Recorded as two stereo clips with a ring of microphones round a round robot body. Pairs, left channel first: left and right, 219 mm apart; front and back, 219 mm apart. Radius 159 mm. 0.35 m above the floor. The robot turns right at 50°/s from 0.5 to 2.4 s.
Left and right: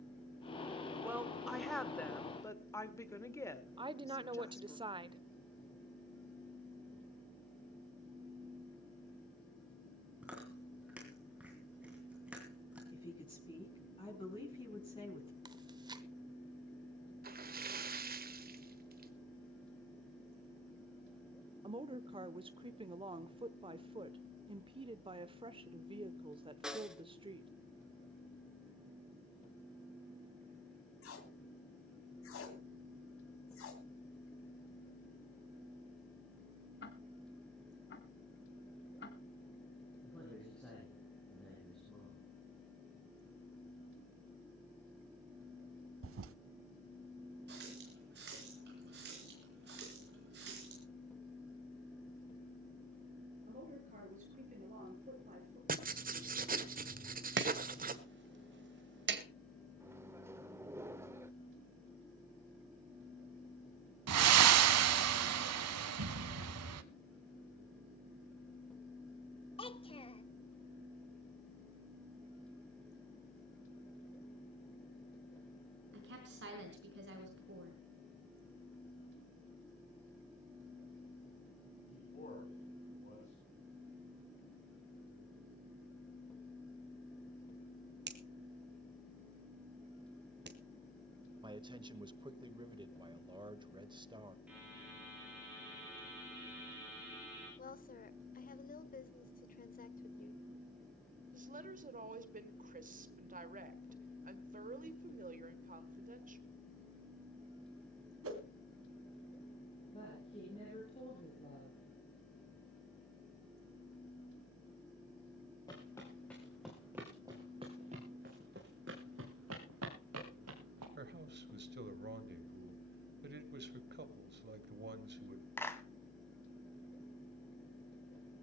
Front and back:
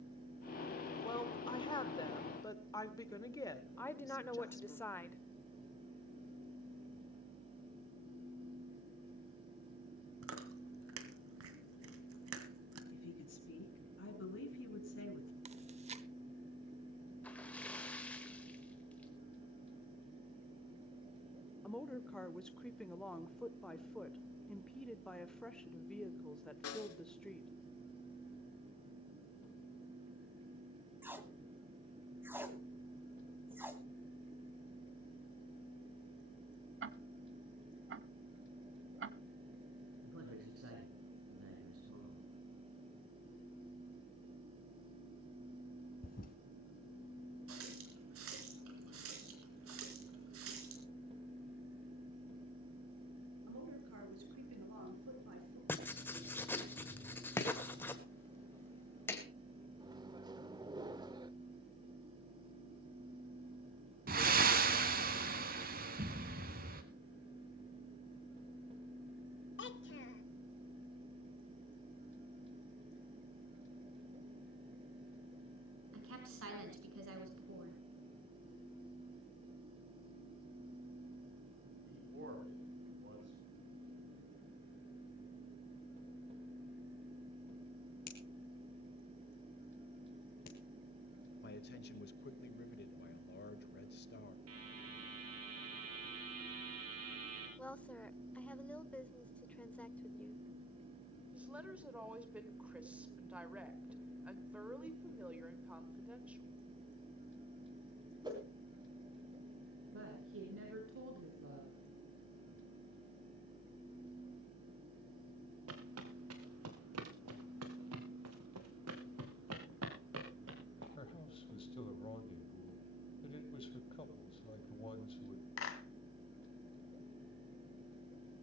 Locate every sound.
1.0 s a woman speaking: 30° right, 1.4 m; by 4.8 s 40° left, 1.4 m
3.8 s a woman speaking: 65° right, 0.8 m
10.2 s chewing: 175° right, 2.5 m
12.9 s a woman speaking: 20° left, 5 m
15.4 s chewing: 145° right, 0.7 m
17.2 s a splash: 80° right, 1.4 m
21.6 s a woman speaking: 80° right, 0.8 m
26.6 s a snare drum: 5° right, 1.8 m
31.0 s tape being pulled: 100° left, 3 m
36.8 s ticking: 150° left, 0.9 m
40.0 s a man speaking: straight behind, 4 m
46.0 s a toilet flushing: 65° right, 0.5 m
47.5 s a running tap: 145° right, 4 m
53.5 s a woman speaking: 155° right, 5.5 m
55.7 s writing: 75° right, 1.4 m
57.4 s chopping: 80° right, 2.5 m
59.8 s a microwave: 150° right, 0.6 m
64.1 s breathing: 115° right, 0.7 m
69.6 s a child speaking: 25° left, 1.0 m
75.9 s a woman speaking: 140° right, 4 m
81.8 s a man speaking: 155° left, 3.5 m
88.1 s a finger snap: 55° right, 2.5 m
91.4 s a man speaking: 25° right, 1.5 m
94.5 s a buzzer: 175° right, 6 m
97.6 s a woman speaking: 80° left, 1.0 m
101.3 s a woman speaking: 100° right, 1.6 m
108.2 s a whoosh: 105° right, 3 m
109.9 s a woman speaking: 160° left, 4.5 m
115.7 s footsteps: 170° left, 3.5 m; by 120.9 s 125° right, 4 m
121.0 s a man speaking: 65° right, 2.0 m
125.6 s a clap: 10° left, 2.5 m